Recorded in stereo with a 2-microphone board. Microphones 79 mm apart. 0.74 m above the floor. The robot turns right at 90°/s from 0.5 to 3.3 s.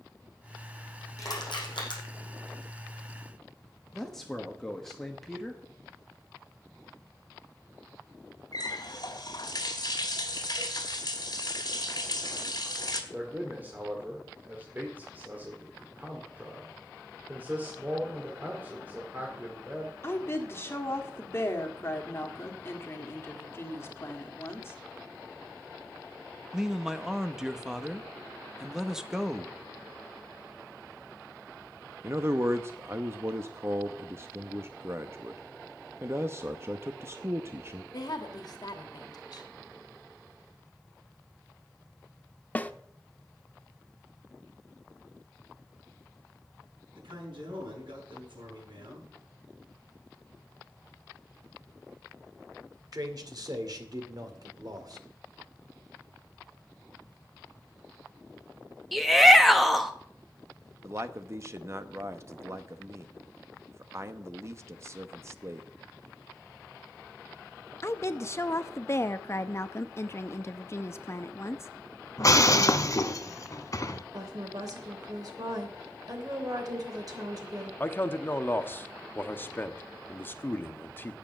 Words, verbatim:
That's where I'll go, exclaimed Peter. Their goodness, however, as Bates says of the comet tribe, consists more in the absence of active death. I bid to show off the bear, cried Malcolm, entering into Virginia's plan at once. Lean on my arm, dear father, and let us go. In other words, I was what is called a distinguished graduate, and as such I took to school teaching. They have at least that advantage. The kind gentleman got them for me, ma'am. Strange to say, she did not get lost. Yeah! The like of thee should not rise to the like of me, for I am the least of servants' slaves. I bid to show off the bear, cried Malcolm, entering into Virginia's plan at once. Left my bicycle close by. I drove right into the town together. I counted no loss what I spent in the schooling and teaching.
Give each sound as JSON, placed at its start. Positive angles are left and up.
{"t": 1.2, "sound": "crushing", "side_deg": 45, "distance_m": 4.5}
{"t": 3.9, "sound": "a man speaking", "side_deg": 5, "distance_m": 1.1}
{"t": 8.5, "sound": "a running tap", "side_deg": 60, "distance_m": 2.0}
{"t": 13.1, "sound": "a man speaking", "side_deg": -25, "distance_m": 2.0}
{"t": 20.0, "sound": "a woman speaking", "side_deg": 35, "distance_m": 1.9}
{"t": 26.5, "sound": "a man speaking", "side_deg": -5, "distance_m": 0.8}
{"t": 32.0, "sound": "a man speaking", "side_deg": -35, "distance_m": 0.6}
{"t": 37.9, "sound": "a woman speaking", "side_deg": 60, "distance_m": 1.9}
{"t": 42.5, "sound": "a snare drum", "side_deg": 20, "distance_m": 0.6}
{"t": 47.0, "sound": "a man speaking", "side_deg": -85, "distance_m": 7.0}
{"t": 52.9, "sound": "a man speaking", "side_deg": -55, "distance_m": 2.0}
{"t": 58.9, "sound": "a shout", "side_deg": 0, "distance_m": 0.6}
{"t": 60.8, "sound": "a man speaking", "side_deg": -35, "distance_m": 0.8}
{"t": 67.8, "sound": "a woman speaking", "side_deg": 35, "distance_m": 0.5}
{"t": 72.2, "sound": "breaking glass", "side_deg": 45, "distance_m": 0.8}
{"t": 74.1, "sound": "a woman speaking", "side_deg": -50, "distance_m": 3.0}
{"t": 77.8, "sound": "a man speaking", "side_deg": 25, "distance_m": 0.9}